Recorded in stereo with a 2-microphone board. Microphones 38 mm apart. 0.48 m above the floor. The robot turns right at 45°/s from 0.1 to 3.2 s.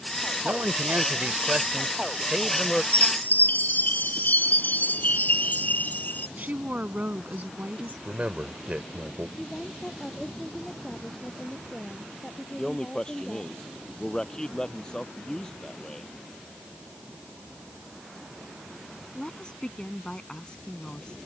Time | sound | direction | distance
0.4 | a man speaking | 90° right | ?
2.9 | a chime | 35° left (ahead or behind) | ?
6.4 | a woman speaking | 45° right (ahead or behind) | ?
8.1 | a man speaking | 35° right (ahead or behind) | ?
9.4 | a woman speaking | 20° left (ahead or behind) | ?
12.6 | a man speaking | 15° left (ahead or behind) | ?
19.1 | a woman speaking | 25° left (ahead or behind) | ?